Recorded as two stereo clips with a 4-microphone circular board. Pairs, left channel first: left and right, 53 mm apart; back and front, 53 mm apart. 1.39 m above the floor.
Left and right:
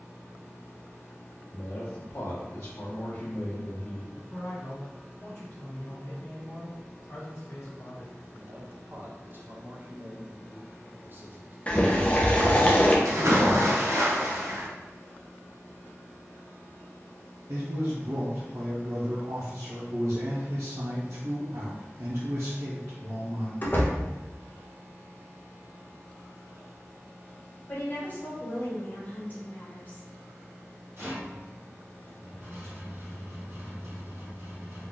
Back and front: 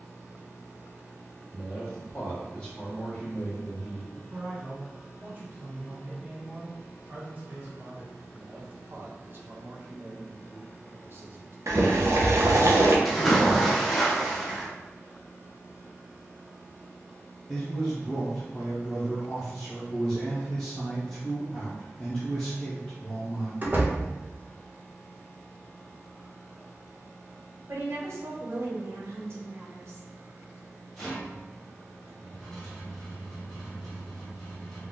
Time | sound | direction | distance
1.5 | a man speaking | 110° left | 1.2 m
4.2 | a man speaking | 60° left | 1.8 m
8.3 | a man speaking | 40° right | 0.9 m
11.7 | boiling | 30° left | 0.7 m
13.1 | a splash | 85° right | 1.0 m
17.5 | a man speaking | 95° right | 0.9 m
23.6 | a door slam | 45° left | 0.7 m
27.7 | a woman speaking | 40° left | 1.3 m
31.0 | a rattle | 85° right | 1.9 m